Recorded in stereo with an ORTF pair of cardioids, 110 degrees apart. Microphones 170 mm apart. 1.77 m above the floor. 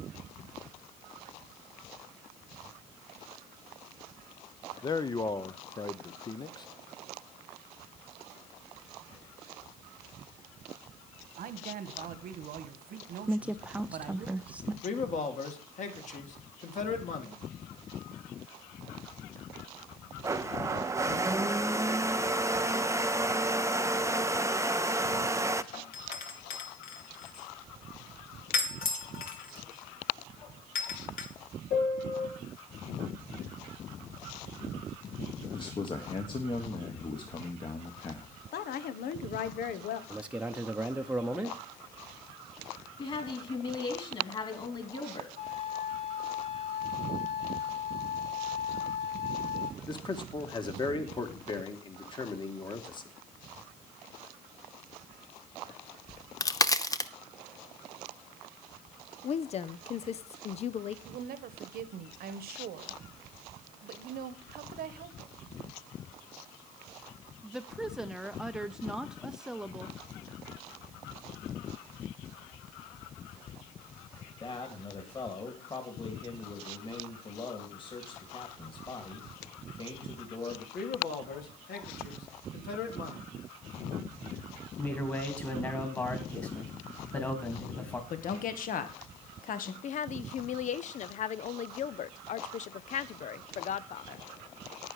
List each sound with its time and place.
4.8 s a man speaking: 25° left, 0.9 m
11.4 s a man speaking: 60° right, 1.5 m
13.3 s a woman speaking: 10° right, 0.6 m
14.8 s a man speaking: 45° left, 2.5 m
20.2 s a blender: 20° right, 0.6 m
25.7 s a doorbell: 60° left, 2 m
31.7 s a piano: 70° left, 3.5 m
35.5 s a man speaking: 25° left, 1.4 m
38.5 s a woman speaking: 65° left, 1.3 m
40.1 s a man speaking: 5° right, 1.0 m
43.0 s a woman speaking: 30° left, 3.5 m
45.4 s a flute: 40° left, 2.0 m
49.9 s a man speaking: 25° left, 1.8 m
56.1 s a crack: 20° left, 0.7 m
59.2 s a woman speaking: 40° left, 0.7 m
61.0 s a woman speaking: 65° right, 1.4 m
67.4 s a woman speaking: 5° right, 0.8 m
74.3 s a man speaking: 30° left, 3 m
80.7 s a man speaking: 70° left, 3 m
84.8 s a man speaking: 20° left, 2.5 m
88.1 s a woman speaking: 55° left, 1.6 m
89.8 s a woman speaking: 45° left, 0.7 m